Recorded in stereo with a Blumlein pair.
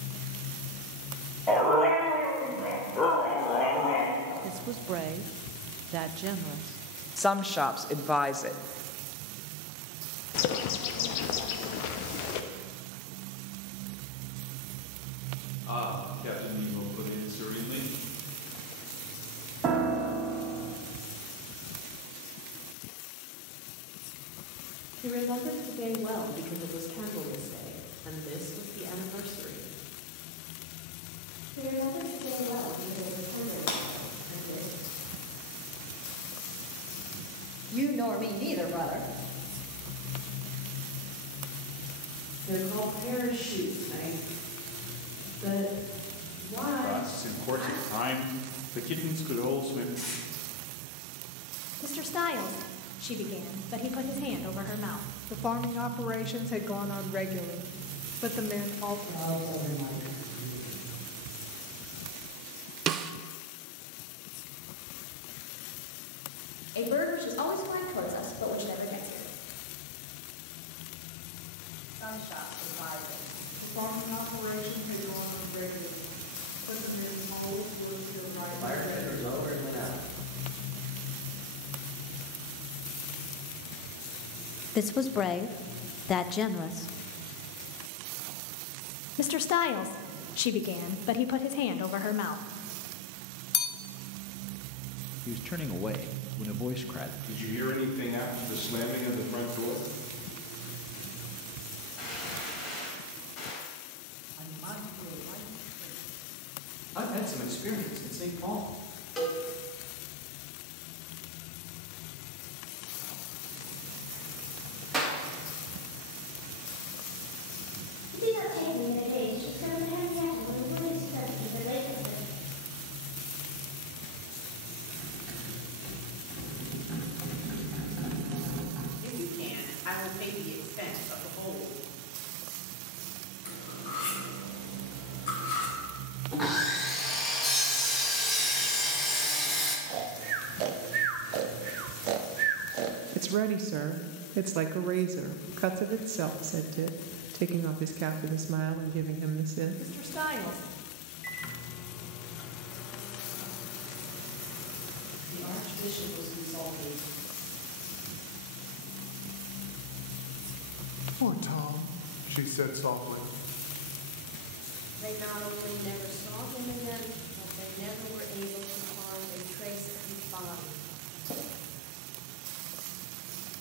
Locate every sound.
1.5 s a dog barking: 10° left, 3 m; by 4.3 s 60° left, 1.2 m
4.4 s a woman speaking: 40° right, 0.6 m
7.2 s a woman speaking: 10° left, 0.7 m
10.3 s a bird: 45° left, 0.7 m
15.7 s a man speaking: 45° left, 1.9 m
19.6 s a piano: 30° right, 1.5 m
25.0 s a woman speaking: 15° left, 3 m
31.6 s a woman speaking: 65° left, 2 m
33.7 s breaking glass: 50° left, 2 m
37.7 s a woman speaking: 10° left, 2 m
42.5 s a woman speaking: 5° right, 4 m
46.8 s a man speaking: 40° left, 1.7 m
50.0 s tape being pulled: 10° left, 3 m
51.8 s a woman speaking: 30° left, 1.2 m
55.3 s a woman speaking: 20° left, 1.0 m
59.1 s a man speaking: 40° left, 4 m
62.9 s a snare drum: 30° right, 0.5 m
66.8 s a woman speaking: 60° left, 1.6 m
71.9 s a woman speaking: 45° left, 4 m
73.6 s a woman speaking: 60° left, 2.5 m
78.5 s a man speaking: 5° left, 2.5 m
84.8 s a woman speaking: 25° left, 0.6 m
89.2 s a woman speaking: 50° left, 0.6 m
93.5 s a bell: 35° left, 0.7 m
95.2 s a man speaking: 20° left, 0.6 m
97.3 s a man speaking: 35° left, 3 m
102.0 s a gunshot: 35° left, 3 m
104.4 s a man speaking: 35° right, 2.0 m
107.0 s a man speaking: 20° left, 3 m
109.2 s a cowbell: 15° left, 2 m
114.9 s a clap: 5° right, 2.5 m
118.1 s a woman speaking: 65° left, 2.5 m
124.9 s cutlery clinking: straight ahead, 4 m
129.0 s a woman speaking: 40° left, 3.5 m
133.4 s cutlery clinking: 55° left, 3 m
136.3 s sawing: 10° left, 1.6 m
139.9 s snoring: 45° right, 0.8 m
143.1 s a woman speaking: 45° right, 0.6 m
149.8 s a woman speaking: 5° right, 1.5 m
151.2 s a microwave: 10° left, 1.1 m
155.3 s a woman speaking: 10° right, 3.5 m
161.2 s a man speaking: 65° left, 0.6 m
165.0 s a woman speaking: 5° left, 2.5 m
171.3 s tapping: 40° left, 1.4 m